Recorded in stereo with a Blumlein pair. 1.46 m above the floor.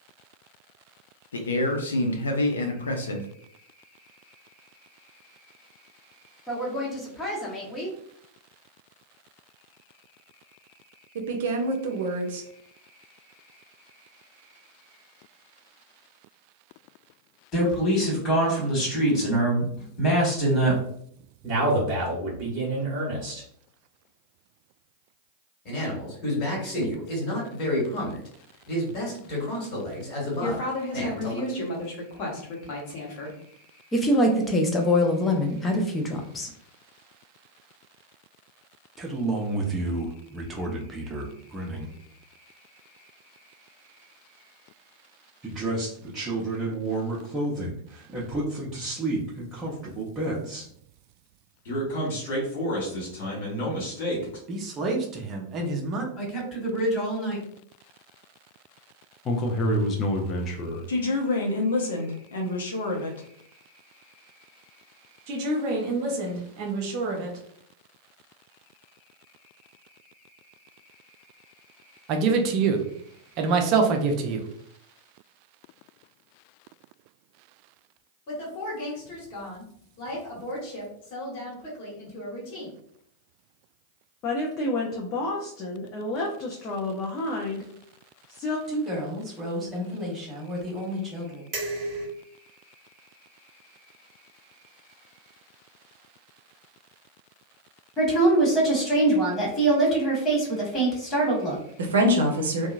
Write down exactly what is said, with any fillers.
The air seemed heavy and oppressive. But we're going to surprise them, ain't we? It began with the words, "Their police have gone from the streets and are massed in the..." Now the battle would begin in earnest. In animals whose back sinew is not very prominent, it is best to cross the legs as above. Your father has not refused your mother's request, replied Sanford. If you like the taste of oil of lemon, add a few drops. Get along with you, retorted Peter, grinning. He dressed the children in warmer clothing and put them to sleep in comfortable beds. You're come straight for us this time, and no mistake. Be slaves to him and his month. I kept to the bridge all night. Uncle Harry was no adventurer. She drew rein and listened, and was sure of it. She drew rein and listened, and was sure of it. I give it to you, and myself I give to you. With the four gangsters gone, life aboard ship settled down quickly into a routine. But if they went to Boston and left Estrella behind... Still two girls, Rose and Felicia, were the only children. Her tone was such a strange one that Theo lifted her face with a faint, startled look. The French officer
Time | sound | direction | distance
1.3 | a man speaking | 70° left | 0.6 m
6.5 | a woman speaking | 15° left | 1.0 m
11.2 | a woman speaking | 55° right | 0.6 m
17.5 | a man speaking | 30° left | 1.5 m
21.4 | a man speaking | 25° right | 1.0 m
25.6 | a man speaking | 35° left | 1.5 m
30.4 | a woman speaking | 40° left | 1.1 m
33.9 | a woman speaking | 15° left | 0.6 m
39.0 | a man speaking | 15° right | 0.7 m
45.4 | a man speaking | 15° right | 0.8 m
51.6 | a man speaking | 55° left | 1.4 m
54.5 | a man speaking | 30° right | 0.7 m
56.2 | a man speaking | 30° left | 1.5 m
59.2 | a man speaking | 25° left | 0.5 m
60.9 | a woman speaking | 65° left | 0.7 m
65.3 | a woman speaking | 45° right | 0.9 m
72.1 | a man speaking | 40° right | 0.5 m
78.3 | a woman speaking | 45° left | 1.3 m
84.2 | a woman speaking | 35° left | 0.5 m
88.7 | a woman speaking | 15° right | 1.2 m
91.5 | dishes clattering | 35° right | 1.3 m
98.0 | a woman speaking | 25° left | 1.4 m
101.8 | a woman speaking | 65° right | 0.6 m